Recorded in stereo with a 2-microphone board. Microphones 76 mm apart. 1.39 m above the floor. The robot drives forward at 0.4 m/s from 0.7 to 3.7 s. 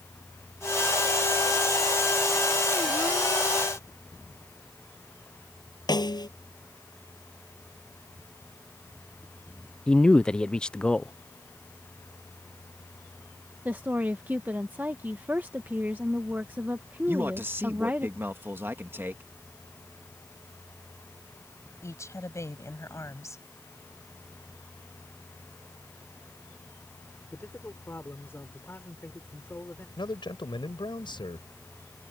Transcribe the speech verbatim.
He knew that he had reached the goal. The story of Cupid and Psyche first appears in the works of Apuleius. You ought to see what big mouthfuls I can take. Each had a babe in her arms. The difficult problems of the concentrated control of it. Another gentleman in brown, sir.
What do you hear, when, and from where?
5.9 s a snare drum: 65° left (ahead or behind)
9.9 s a man speaking: 10° left (ahead or behind)
13.7 s a woman speaking: 25° right (ahead or behind)
17.1 s a man speaking: 30° right (ahead or behind)
21.8 s a woman speaking: 35° left (ahead or behind)
27.3 s a man speaking: 30° left (ahead or behind)
30.0 s a man speaking: 90° left